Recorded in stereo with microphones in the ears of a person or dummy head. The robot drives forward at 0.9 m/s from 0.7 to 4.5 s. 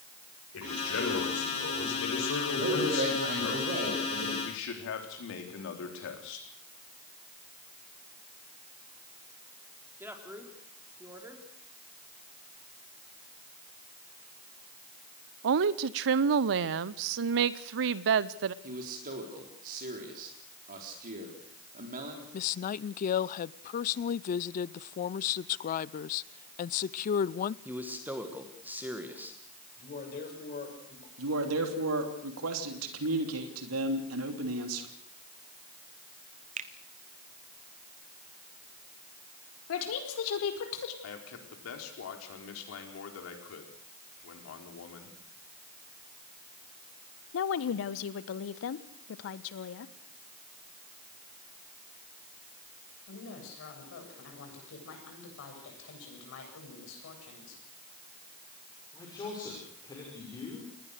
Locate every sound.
0.5 s a man speaking: 85° left, 9 m; by 3.5 s 70° left (ahead or behind), 9.5 m
2.5 s a man speaking: 45° right (ahead or behind), 7 m; by 4.3 s 40° right (ahead or behind), 8.5 m
4.4 s a man speaking: 70° left (ahead or behind), 4 m
10.0 s a woman speaking: 15° right (ahead or behind), 4 m
15.4 s a woman speaking: 60° right (ahead or behind), 0.7 m
18.6 s a man speaking: 50° right (ahead or behind), 4 m
22.3 s a woman speaking: 45° left (ahead or behind), 0.7 m
27.6 s a man speaking: 10° right (ahead or behind), 2 m
29.8 s a man speaking: 45° left (ahead or behind), 7 m
31.2 s a man speaking: 80° right, 3 m
36.6 s a finger snap: 35° right (ahead or behind), 0.7 m
39.7 s a woman speaking: 75° left (ahead or behind), 4.5 m
41.0 s a man speaking: 85° left, 4.5 m
47.3 s a woman speaking: 70° left (ahead or behind), 1.2 m
53.1 s a woman speaking: 80° left, 7.5 m
58.9 s a man speaking: 25° left (ahead or behind), 6 m